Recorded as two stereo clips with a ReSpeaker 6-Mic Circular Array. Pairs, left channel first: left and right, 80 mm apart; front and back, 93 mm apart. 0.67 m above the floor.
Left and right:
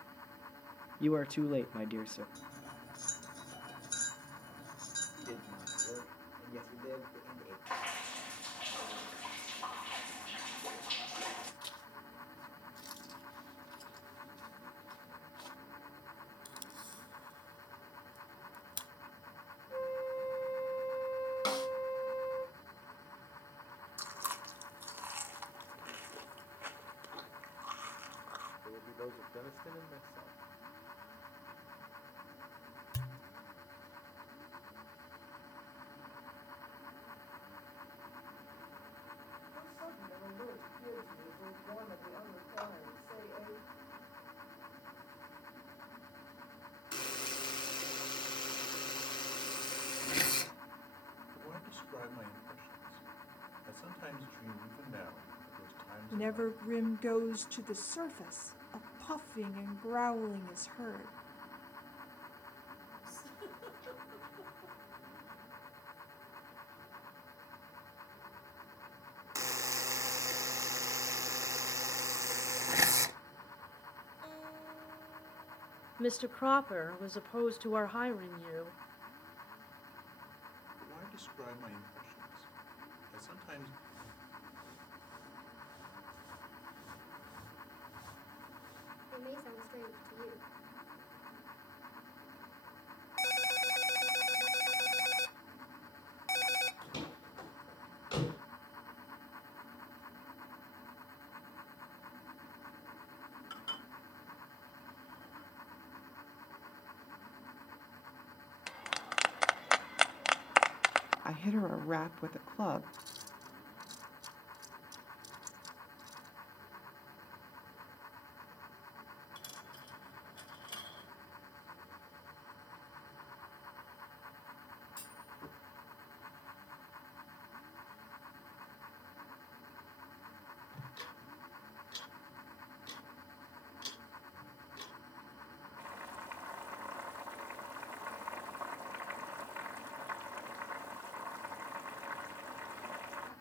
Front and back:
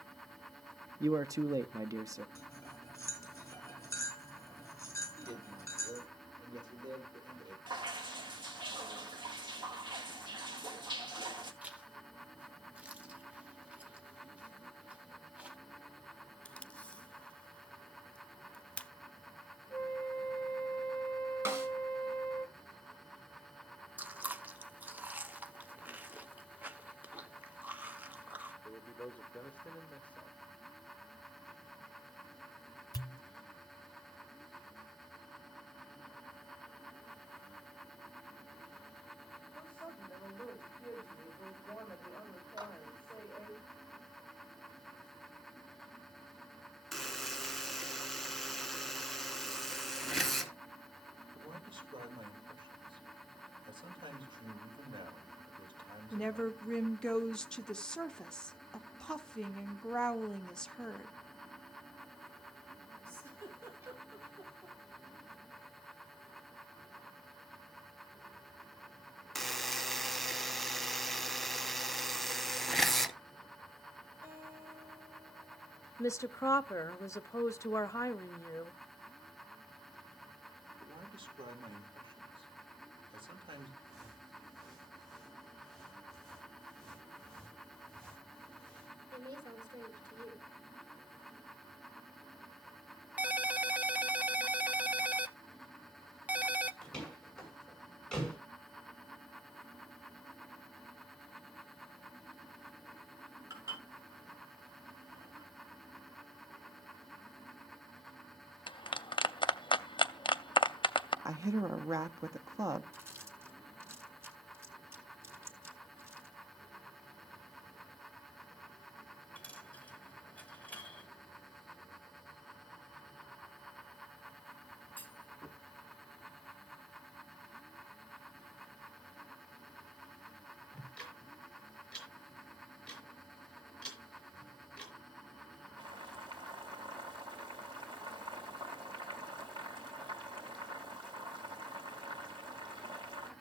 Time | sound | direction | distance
1.0 | a man speaking | 155° left | 0.6 m
2.4 | cutlery clinking | 60° left | 3.5 m
5.2 | a man speaking | 145° left | 3 m
7.7 | dripping | 160° left | 1.9 m
11.6 | a zipper | 105° left | 1.9 m
16.4 | tape being pulled | 80° right | 0.7 m
19.7 | a flute | 65° left | 1.6 m
21.4 | a snare drum | 115° left | 1.9 m
24.0 | chewing | 125° right | 0.7 m
28.6 | a man speaking | 55° left | 0.9 m
32.9 | a pop | 45° left | 0.8 m
39.5 | a woman speaking | 75° left | 3 m
42.6 | a clap | 140° left | 3 m
46.9 | a buzzer | 85° left | 1.5 m
51.3 | a man speaking | 155° left | 2.5 m
56.1 | a woman speaking | 65° left | 0.7 m
63.0 | a giggle | 115° left | 3.5 m
69.3 | a buzzer | 90° right | 0.6 m
74.2 | a guitar | 105° left | 7 m
76.0 | a woman speaking | 25° left | 0.7 m
80.8 | a man speaking | 175° right | 1.9 m
83.8 | footsteps | 95° left | 8 m
89.1 | a woman speaking | 145° right | 2.5 m
93.2 | a ringtone | 110° left | 0.6 m
96.8 | a door slam | 80° left | 6 m
103.5 | dishes clattering | 125° left | 5.5 m
108.7 | a clap | 5° right | 0.5 m
111.2 | a woman speaking | 155° left | 0.6 m
112.9 | chewing | 120° right | 2 m
119.3 | a dropped coin | 75° left | 2.0 m
125.0 | a clunk | 70° left | 2 m
130.7 | ticking | 80° left | 4.5 m
135.8 | boiling | 155° right | 2.5 m